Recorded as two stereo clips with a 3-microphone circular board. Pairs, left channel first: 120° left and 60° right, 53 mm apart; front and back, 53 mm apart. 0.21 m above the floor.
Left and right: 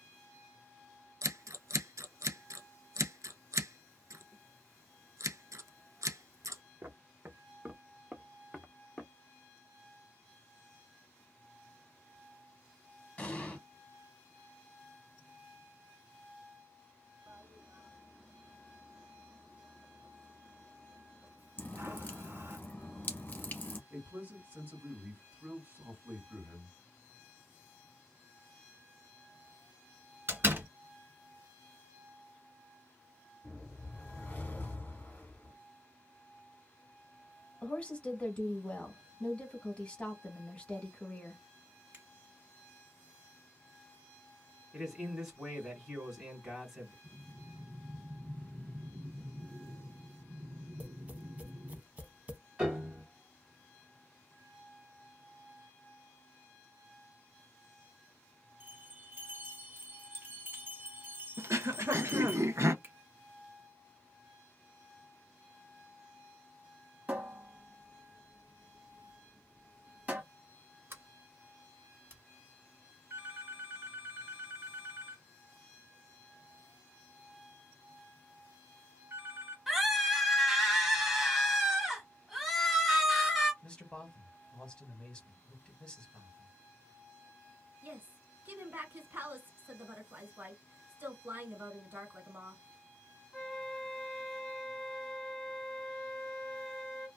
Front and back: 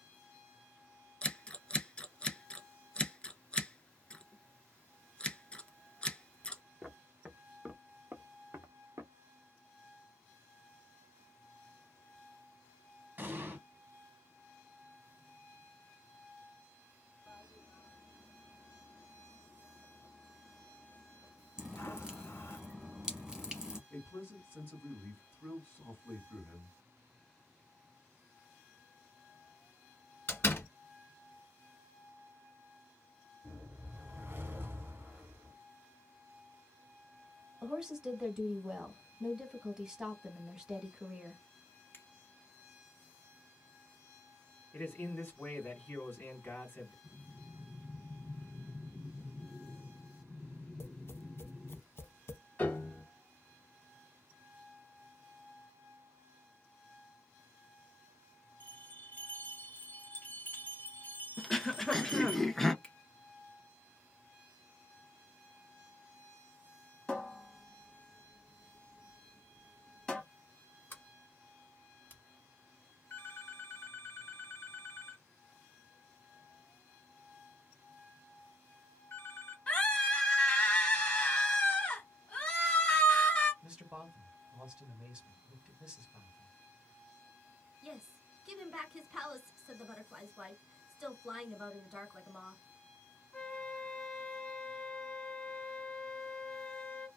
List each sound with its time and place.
1.2 s scissors: 70° right, 0.5 m
6.8 s footsteps: 100° right, 1.2 m; by 9.1 s 170° right, 0.7 m
13.2 s an explosion: 165° left, 1.3 m
17.3 s a toilet flushing: 25° right, 1.0 m
21.6 s dripping: 110° left, 1.0 m
23.9 s a man speaking: 45° right, 1.9 m
30.3 s a door slam: 30° right, 1.8 m
33.4 s a whoosh: 160° left, 0.9 m
37.6 s a woman speaking: 125° left, 1.0 m
41.9 s a finger snap: 30° right, 1.8 m
44.7 s a man speaking: 15° left, 1.5 m
47.0 s breathing: 35° right, 0.7 m
50.8 s tapping: 10° right, 0.5 m
52.6 s a piano: 5° right, 1.5 m
58.6 s a bell: 35° right, 1.6 m
61.4 s throat clearing: 85° right, 0.5 m
62.8 s a finger snap: 70° right, 1.1 m
67.1 s a cupboard door: 55° right, 1.0 m
70.9 s a sliding door: 40° right, 1.6 m
73.1 s a phone ringing: 20° right, 1.7 m
79.7 s a scream: 20° left, 1.0 m
83.6 s a man speaking: 145° left, 1.0 m
87.8 s a woman speaking: 95° right, 1.7 m
93.3 s a flute: 50° left, 0.8 m